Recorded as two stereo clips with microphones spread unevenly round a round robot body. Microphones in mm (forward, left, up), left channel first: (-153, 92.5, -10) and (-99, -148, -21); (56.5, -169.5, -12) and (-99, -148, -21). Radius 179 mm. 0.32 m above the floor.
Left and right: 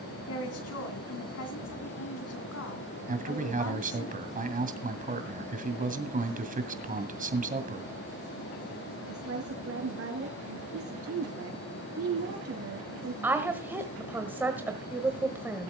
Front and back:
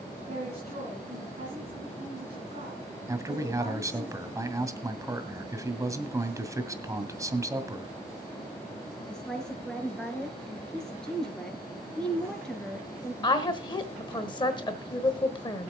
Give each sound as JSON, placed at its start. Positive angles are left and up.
{"t": 0.3, "sound": "a woman speaking", "azimuth_deg": 110, "distance_m": 2.5}
{"t": 3.1, "sound": "a man speaking", "azimuth_deg": -125, "distance_m": 2.0}
{"t": 9.1, "sound": "a woman speaking", "azimuth_deg": -95, "distance_m": 5.5}
{"t": 13.2, "sound": "a woman speaking", "azimuth_deg": -10, "distance_m": 1.2}